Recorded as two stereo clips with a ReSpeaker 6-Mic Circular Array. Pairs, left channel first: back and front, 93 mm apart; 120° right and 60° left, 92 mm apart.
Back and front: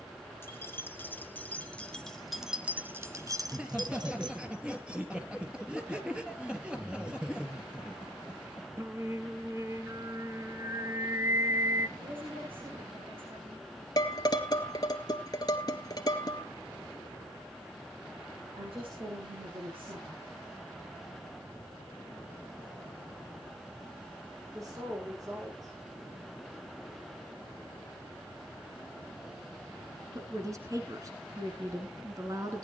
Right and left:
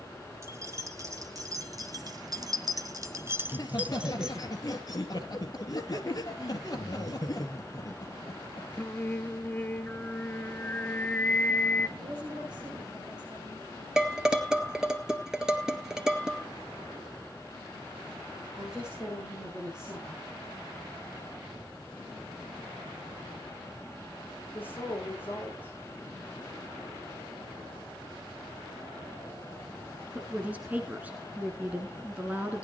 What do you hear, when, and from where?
0.4 s keys jangling: 115° left, 2.5 m; by 4.4 s 25° right, 1.6 m
3.4 s laughter: 80° right, 3 m
8.8 s singing: 55° right, 0.8 m
12.0 s a woman speaking: 20° left, 9 m
14.0 s dishes clattering: 140° left, 1.6 m
18.6 s a woman speaking: 20° right, 7.5 m
24.5 s a woman speaking: 50° right, 9.5 m
30.1 s a woman speaking: 5° right, 2 m